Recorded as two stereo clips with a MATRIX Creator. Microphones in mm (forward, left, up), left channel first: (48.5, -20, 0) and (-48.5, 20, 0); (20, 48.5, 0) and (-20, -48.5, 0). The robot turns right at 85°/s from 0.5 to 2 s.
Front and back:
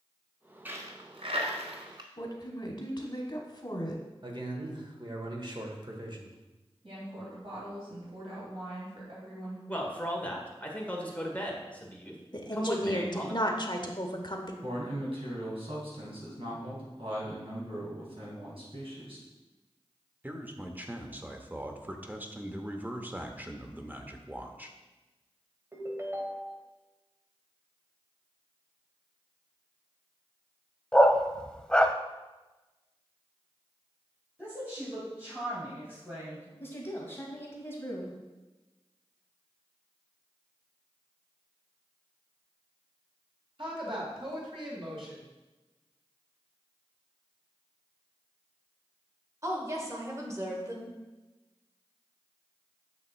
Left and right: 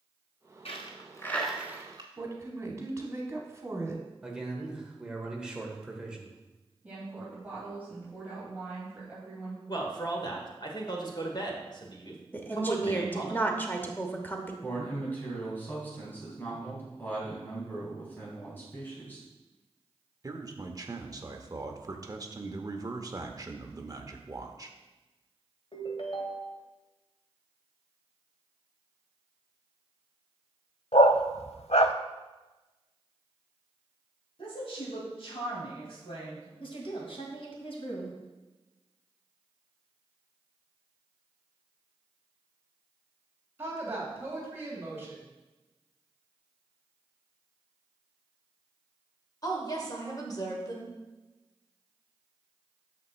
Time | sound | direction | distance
0.7 | a dropped coin | 85° left | 1.2 m
2.2 | a woman speaking | 50° right | 1.2 m
4.2 | a man speaking | 165° left | 1.4 m
6.8 | a woman speaking | 175° left | 3.5 m
9.7 | a man speaking | 50° left | 1.5 m
12.3 | a woman speaking | straight ahead | 1.1 m
14.6 | a man speaking | 140° left | 3.5 m
20.2 | a man speaking | 140° right | 0.9 m
25.7 | a ringtone | 95° left | 1.0 m
30.9 | a dog barking | 60° left | 0.5 m
34.4 | a woman speaking | 85° left | 3 m
36.6 | a woman speaking | 40° left | 2.5 m
43.6 | a woman speaking | 175° right | 2.5 m
49.4 | a woman speaking | 105° left | 1.8 m